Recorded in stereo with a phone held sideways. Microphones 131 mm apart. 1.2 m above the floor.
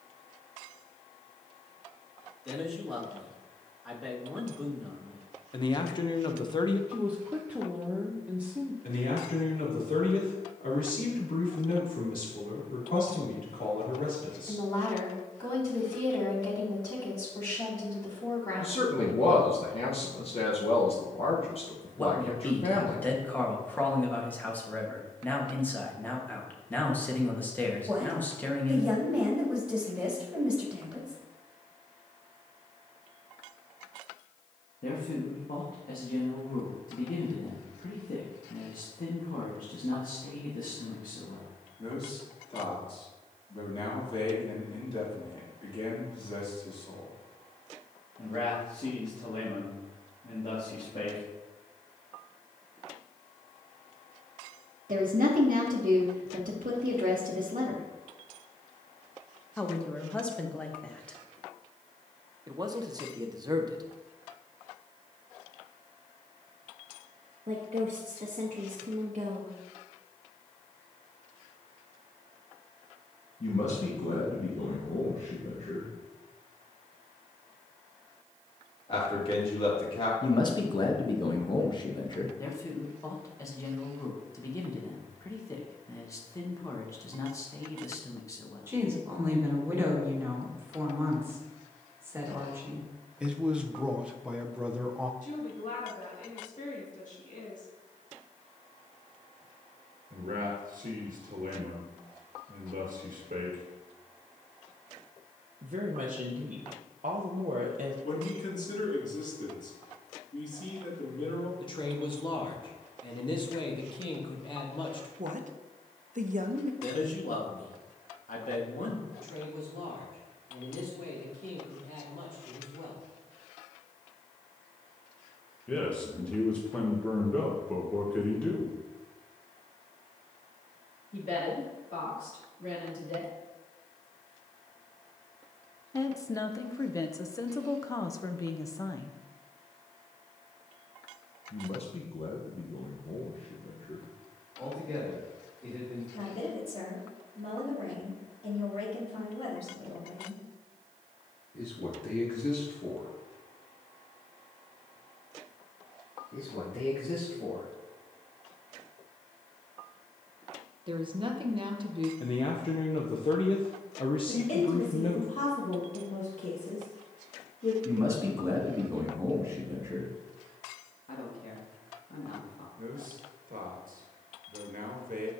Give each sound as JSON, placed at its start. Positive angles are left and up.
{"t": 2.5, "sound": "a man speaking", "side_deg": 0, "distance_m": 1.8}
{"t": 5.5, "sound": "a man speaking", "side_deg": 35, "distance_m": 0.7}
{"t": 6.9, "sound": "a woman speaking", "side_deg": -10, "distance_m": 0.6}
{"t": 8.8, "sound": "a man speaking", "side_deg": 80, "distance_m": 2.5}
{"t": 14.5, "sound": "a woman speaking", "side_deg": 25, "distance_m": 2.5}
{"t": 18.6, "sound": "a man speaking", "side_deg": 45, "distance_m": 1.0}
{"t": 22.0, "sound": "a man speaking", "side_deg": 15, "distance_m": 1.3}
{"t": 27.9, "sound": "a woman speaking", "side_deg": -5, "distance_m": 2.5}
{"t": 34.8, "sound": "a man speaking", "side_deg": 85, "distance_m": 1.3}
{"t": 41.8, "sound": "a man speaking", "side_deg": 40, "distance_m": 2.5}
{"t": 48.2, "sound": "a man speaking", "side_deg": 45, "distance_m": 1.7}
{"t": 54.9, "sound": "a woman speaking", "side_deg": -75, "distance_m": 0.9}
{"t": 59.6, "sound": "a woman speaking", "side_deg": 10, "distance_m": 1.0}
{"t": 62.5, "sound": "a man speaking", "side_deg": -30, "distance_m": 0.7}
{"t": 67.5, "sound": "a woman speaking", "side_deg": -50, "distance_m": 0.9}
{"t": 73.4, "sound": "a man speaking", "side_deg": 55, "distance_m": 1.5}
{"t": 78.9, "sound": "a man speaking", "side_deg": 40, "distance_m": 2.5}
{"t": 80.2, "sound": "a man speaking", "side_deg": 35, "distance_m": 0.8}
{"t": 82.4, "sound": "a man speaking", "side_deg": 25, "distance_m": 1.2}
{"t": 88.7, "sound": "a woman speaking", "side_deg": -15, "distance_m": 1.7}
{"t": 93.2, "sound": "a man speaking", "side_deg": -5, "distance_m": 0.6}
{"t": 95.2, "sound": "a woman speaking", "side_deg": 65, "distance_m": 1.9}
{"t": 100.1, "sound": "a man speaking", "side_deg": -70, "distance_m": 1.1}
{"t": 105.6, "sound": "a woman speaking", "side_deg": -65, "distance_m": 0.7}
{"t": 108.0, "sound": "a man speaking", "side_deg": 65, "distance_m": 2.0}
{"t": 111.6, "sound": "a man speaking", "side_deg": 35, "distance_m": 1.2}
{"t": 115.2, "sound": "a woman speaking", "side_deg": -65, "distance_m": 0.7}
{"t": 116.8, "sound": "a man speaking", "side_deg": 70, "distance_m": 1.4}
{"t": 119.1, "sound": "a man speaking", "side_deg": 85, "distance_m": 3.0}
{"t": 125.7, "sound": "a man speaking", "side_deg": 10, "distance_m": 0.9}
{"t": 131.1, "sound": "a woman speaking", "side_deg": 65, "distance_m": 2.5}
{"t": 135.9, "sound": "a woman speaking", "side_deg": 25, "distance_m": 0.5}
{"t": 141.5, "sound": "a man speaking", "side_deg": 45, "distance_m": 0.8}
{"t": 144.6, "sound": "a man speaking", "side_deg": 10, "distance_m": 2.5}
{"t": 146.1, "sound": "a woman speaking", "side_deg": 50, "distance_m": 3.0}
{"t": 151.5, "sound": "a man speaking", "side_deg": 70, "distance_m": 3.0}
{"t": 156.3, "sound": "a man speaking", "side_deg": 75, "distance_m": 2.5}
{"t": 160.9, "sound": "a woman speaking", "side_deg": -35, "distance_m": 0.8}
{"t": 162.2, "sound": "a man speaking", "side_deg": 40, "distance_m": 0.6}
{"t": 164.3, "sound": "a woman speaking", "side_deg": 60, "distance_m": 1.1}
{"t": 167.8, "sound": "a man speaking", "side_deg": -20, "distance_m": 2.0}
{"t": 171.1, "sound": "a man speaking", "side_deg": 70, "distance_m": 1.8}
{"t": 172.8, "sound": "a man speaking", "side_deg": -80, "distance_m": 1.1}